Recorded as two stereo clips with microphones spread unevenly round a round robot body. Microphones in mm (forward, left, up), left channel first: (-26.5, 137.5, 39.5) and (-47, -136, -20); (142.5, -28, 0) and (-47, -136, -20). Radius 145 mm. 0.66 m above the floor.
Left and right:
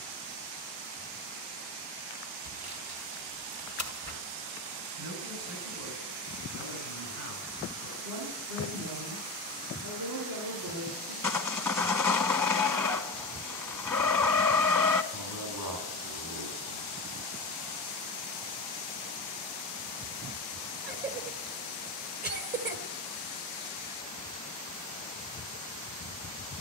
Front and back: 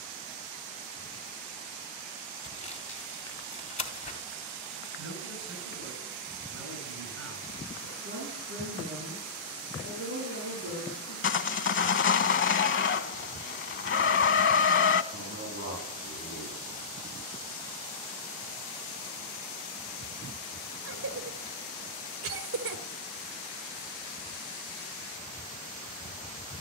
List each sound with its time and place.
2.4 s sawing: 25° right, 3 m
5.0 s a man speaking: 125° right, 7 m
8.0 s a woman speaking: 110° right, 7 m
11.2 s sawing: 10° left, 1.0 m
15.1 s a man speaking: 105° right, 6.5 m
20.8 s a cough: 145° right, 1.7 m